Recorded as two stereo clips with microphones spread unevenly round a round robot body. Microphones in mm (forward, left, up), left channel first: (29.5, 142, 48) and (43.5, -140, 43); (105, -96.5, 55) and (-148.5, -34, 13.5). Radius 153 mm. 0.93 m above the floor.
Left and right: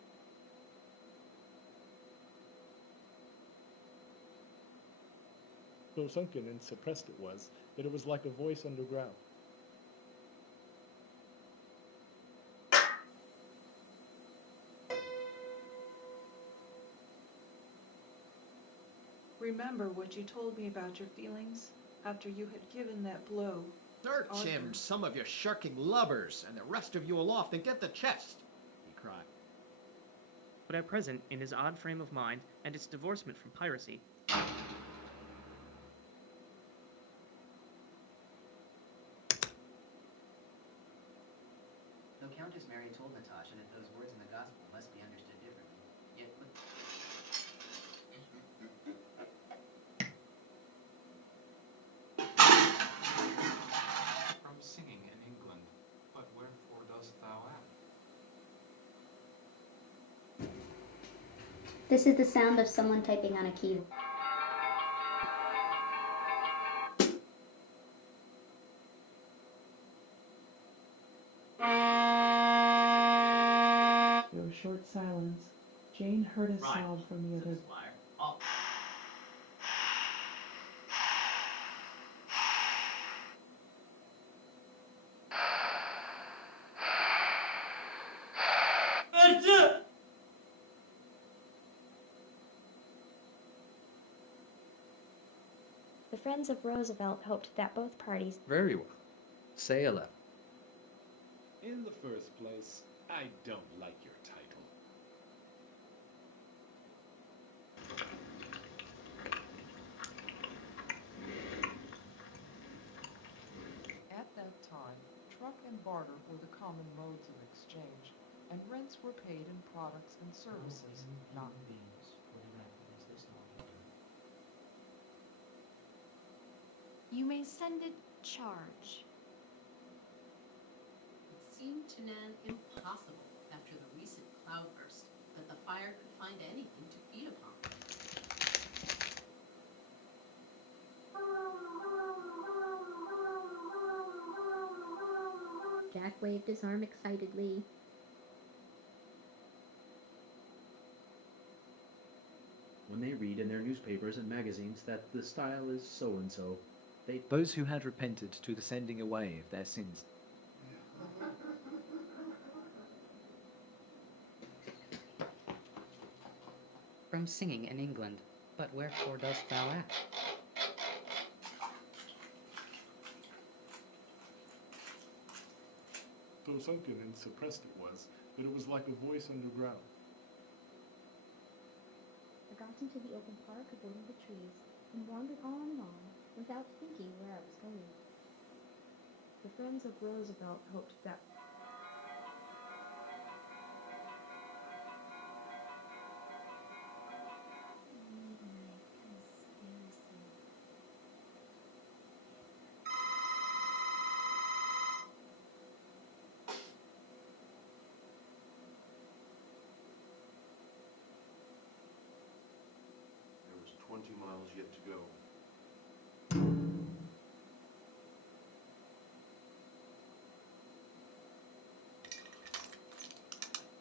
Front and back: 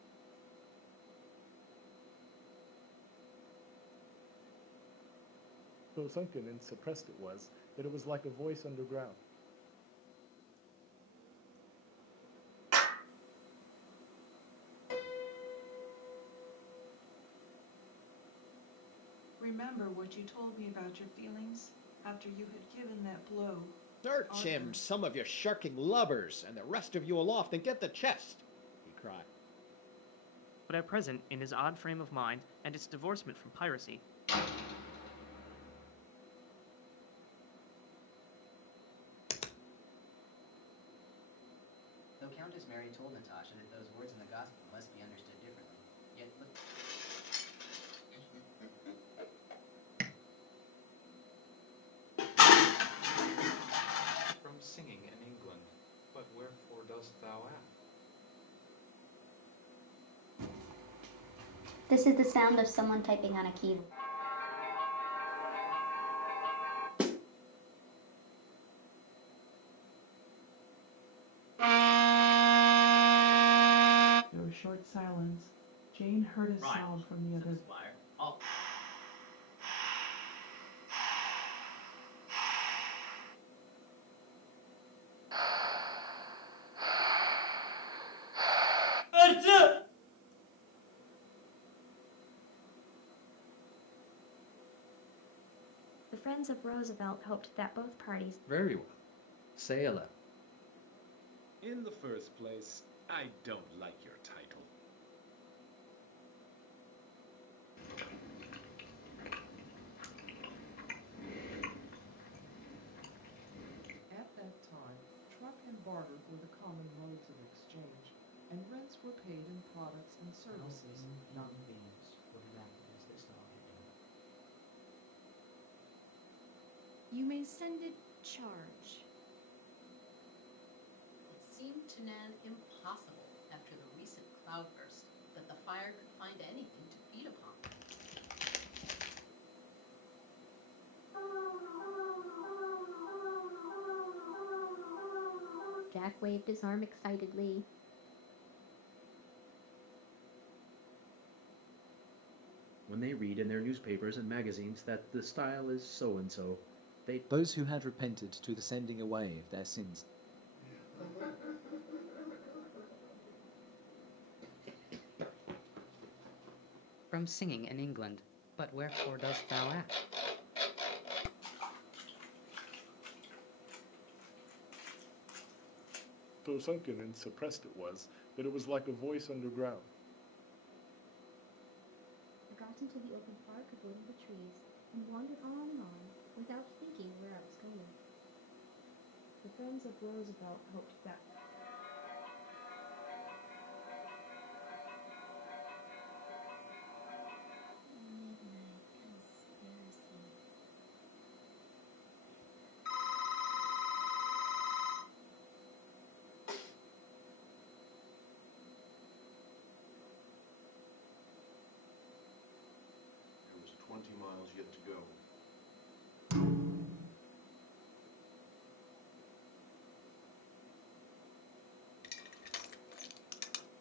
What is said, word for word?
So sunken and suppressed it was, that it was like a voice underground. Remember what you told me about your feelings after you had given that blow? Search him, some of you sharking lubbers, and the rest of you aloft, and get the chest, he cried. But at present, in his odd frame of mind, and its divorcement from piracy, though Countess Mary told Natasha that those words in the Gospel must be understood differently, yet look... From singing in England, but wherefore dost thou ask? This is the sound of someone typing on a keyboard. There was short silence. Jane heard a right. sob from the other. Oh. The friends of Roosevelt hoped that both parties... Very well. Say hello. In the first place, I don't like your title. At that time, truck and barter were the common modes of exchange, and rents were paid in products and services, not beings. Whatever it is that started doing. You may send it charge. It seemed to Nan impossible, after the recent cloudburst, that the fire could find anything to feed upon. Jack waved his arm excitedly. When they read in their newspapers and magazines that the style is so-and-so, they... Those who had repented to the sending away of their sins. From singing in England, but wherefore dost thou ask? So sunken and suppressed it was, that it was like a voice underground. I got into the open park among the trees, and wandered on and on, without thinking where I was going. The friends of Roosevelt hoped that... Twenty miles yet to go.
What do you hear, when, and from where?
6.0 s a man speaking: 130° left, 0.7 m
12.7 s a clap: 140° left, 2.5 m
14.9 s a piano: 5° left, 2.5 m
19.4 s a woman speaking: straight ahead, 2 m
24.0 s a man speaking: 80° right, 0.8 m
30.7 s a man speaking: 45° right, 0.7 m
34.3 s a door slam: 60° right, 5 m
39.3 s a finger snap: 60° left, 0.8 m
42.2 s a man speaking: 55° right, 7 m
46.5 s dishes clattering: 60° right, 2.5 m
48.1 s laughter: 60° right, 6.5 m
50.0 s tapping: 150° right, 1.7 m
52.2 s dishes clattering: 55° right, 0.8 m
54.4 s a man speaking: 75° right, 3.5 m
60.4 s typing on a keyboard: 155° left, 1.3 m
63.9 s a bell: 70° left, 1.7 m
67.0 s a snare drum: 90° left, 1.3 m
71.6 s a violin: 170° right, 0.5 m
74.3 s a woman speaking: 20° right, 1.4 m
76.6 s a man speaking: 50° right, 6.5 m
78.4 s breathing: 130° left, 0.9 m
85.3 s breathing: 170° right, 0.6 m
89.1 s a scream: 45° right, 2.5 m
96.1 s a woman speaking: 25° left, 1.2 m
98.5 s a man speaking: 45° left, 1.1 m
101.6 s a man speaking: 150° right, 1.4 m
107.8 s chewing: 45° left, 2.0 m
114.1 s a woman speaking: 115° left, 1.5 m
120.5 s a man speaking: 50° right, 4 m
127.1 s a woman speaking: 120° left, 1.1 m
131.3 s a woman speaking: 55° right, 4.5 m
137.6 s tearing paper: 50° left, 1.0 m
141.1 s an alarm: 60° right, 7 m
145.9 s a woman speaking: 35° right, 0.8 m
152.9 s a man speaking: 150° right, 0.8 m
157.3 s a man speaking: 165° right, 0.6 m
160.2 s laughter: 70° right, 4.5 m
164.4 s running footsteps: 90° left, 0.9 m; by 166.8 s 110° left, 2.5 m
167.1 s a man speaking: 55° right, 1.0 m
168.9 s an alarm clock: 80° right, 3.5 m
171.4 s footsteps: 80° right, 4 m; by 176.1 s 35° right, 2.5 m
176.4 s a man speaking: 105° right, 1.4 m
182.5 s a woman speaking: 170° right, 1.5 m
189.4 s a woman speaking: 50° left, 1.1 m
191.3 s a bell: 70° right, 3.5 m
197.8 s whispering: 150° right, 2.5 m
202.8 s a phone ringing: 30° right, 6.5 m
206.5 s a snare drum: 55° right, 4 m
213.4 s a man speaking: 55° right, 6 m
216.3 s a thud: 160° left, 2.5 m
222.0 s crushing: 55° right, 1.2 m